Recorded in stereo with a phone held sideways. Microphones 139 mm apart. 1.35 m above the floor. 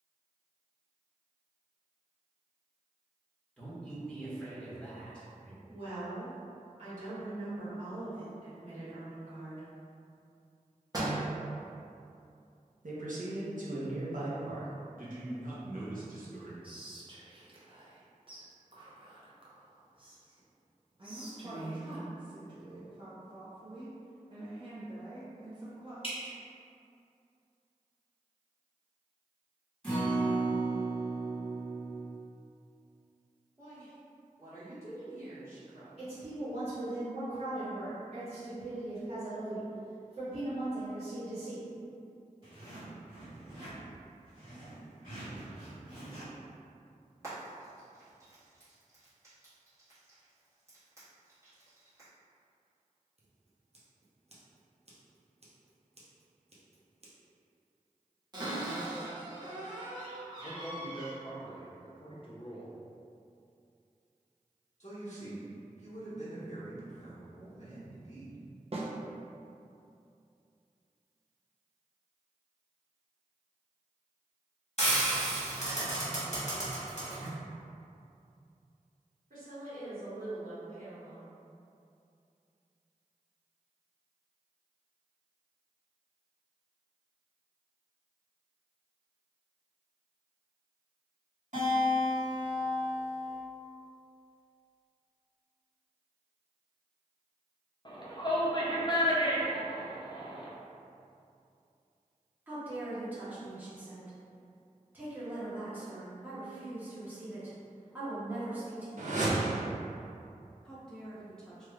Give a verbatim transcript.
Well, I don't remember all of it, admitted Ermengarde. They proceeded to a nearby park. Street. Its people once within more crowded or at the stupidity of Casalodi, for Pinamonte had received a seat. Priscilla is a little of Panama. How dare you touch me, she said. Take your letter back, sir. I refuse to receive it. I will never speak to you. How dare you touch me?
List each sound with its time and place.
3.6 s a man speaking: 5° left (ahead or behind), 1.2 m
5.7 s a woman speaking: 65° right (ahead or behind), 1.8 m
10.9 s a door slam: 25° right (ahead or behind), 0.8 m
12.8 s a man speaking: 70° right (ahead or behind), 0.8 m
15.0 s a man speaking: 80° right, 0.8 m
16.6 s whispering: 40° right (ahead or behind), 0.8 m
21.0 s a woman speaking: 35° right (ahead or behind), 0.6 m
26.0 s dripping: 40° left (ahead or behind), 0.8 m
29.8 s a guitar: 5° left (ahead or behind), 1.9 m
33.6 s a woman speaking: 20° right (ahead or behind), 1.8 m
36.0 s a woman speaking: 45° right (ahead or behind), 1.5 m
42.4 s a zipper: 40° right (ahead or behind), 1.8 m
47.2 s frying: 20° right (ahead or behind), 1.6 m
53.2 s scissors: 50° right (ahead or behind), 0.7 m
58.3 s a cupboard door: 30° right (ahead or behind), 0.9 m
60.4 s a man speaking: 40° left (ahead or behind), 0.6 m
64.8 s a man speaking: 55° left (ahead or behind), 1.0 m
68.7 s a snare drum: 45° right (ahead or behind), 0.5 m
74.8 s frying: 50° left (ahead or behind), 1.2 m
79.3 s a woman speaking: 80° right, 1.7 m
91.5 s a guitar: 60° right (ahead or behind), 1.9 m
97.8 s a shout: 30° left (ahead or behind), 0.6 m
102.5 s a woman speaking: 15° right (ahead or behind), 1.2 m
109.0 s a whoosh: 60° right (ahead or behind), 0.7 m
110.7 s a woman speaking: 5° left (ahead or behind), 0.9 m